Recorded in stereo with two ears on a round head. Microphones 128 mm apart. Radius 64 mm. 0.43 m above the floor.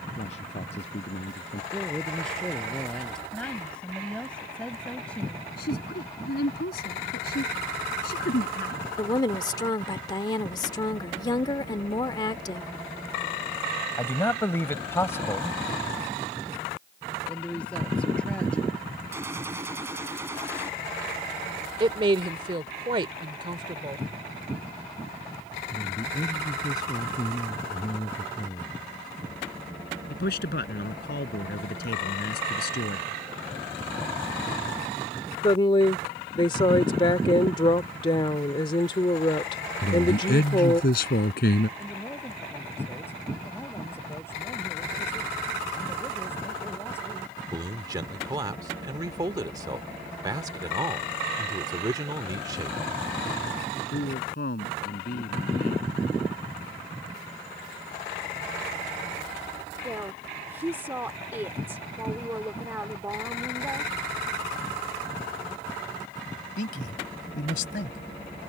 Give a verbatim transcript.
Flashing factors be demanded from forward and straight away. Nein, somebody else said so too. She's quick and impulsive, but she, she couldn't have. The woman was strong, but Diana was stronger, younger, and more active. I do not believe it possible. And the results were tragic. It made him feel quite uncomfortable. He pushed a button on the call board over the table and asked for the steward. Suddenly, they saw its back end drop down as into a rut, and, and the G-pole... this volcano. Balloon gently collapsed and refolded itself, basket and all, into its original neat shape. Who will come and be with me? Well, he saw it while we were looking out the barn window. Thinking. We must think.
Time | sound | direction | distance
0.2 | a man speaking | 50° left (ahead or behind) | ?
1.7 | a man speaking | 5° left (ahead or behind) | ?
3.3 | a woman speaking | 10° left (ahead or behind) | ?
5.6 | a woman speaking | 75° left (ahead or behind) | ?
9.0 | a woman speaking | 30° left (ahead or behind) | ?
14.0 | a man speaking | 20° left (ahead or behind) | ?
17.3 | a woman speaking | 10° left (ahead or behind) | ?
19.1 | a gunshot | 20° right (ahead or behind) | ?
21.8 | a woman speaking | 35° right (ahead or behind) | ?
25.7 | a man speaking | 25° left (ahead or behind) | ?
30.1 | a man speaking | 75° left (ahead or behind) | ?
35.4 | a woman speaking | 35° left (ahead or behind) | ?
39.8 | a man speaking | 70° left (ahead or behind) | ?
41.8 | a man speaking | 15° left (ahead or behind) | ?
47.5 | a man speaking | 25° right (ahead or behind) | ?
53.9 | a man speaking | 65° left (ahead or behind) | ?
59.8 | a woman speaking | 15° right (ahead or behind) | ?
66.6 | a man speaking | 65° left (ahead or behind) | ?